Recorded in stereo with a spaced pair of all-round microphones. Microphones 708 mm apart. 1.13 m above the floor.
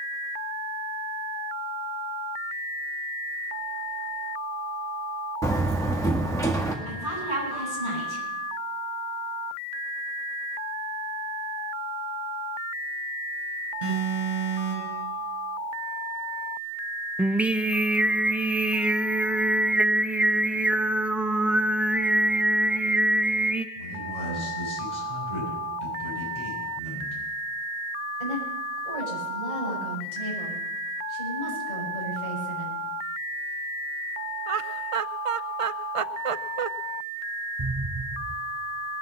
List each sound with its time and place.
5.4 s a door slam: 5° left (ahead or behind), 1.7 m
6.8 s a woman speaking: 85° left, 8 m
13.8 s an alarm: 60° left (ahead or behind), 7.5 m
17.2 s singing: centre (ahead or behind), 0.6 m
23.8 s a man speaking: 70° left (ahead or behind), 9 m
28.2 s a woman speaking: 75° left (ahead or behind), 7.5 m
34.5 s laughter: 50° right (ahead or behind), 0.6 m
37.6 s an explosion: 30° right (ahead or behind), 1.6 m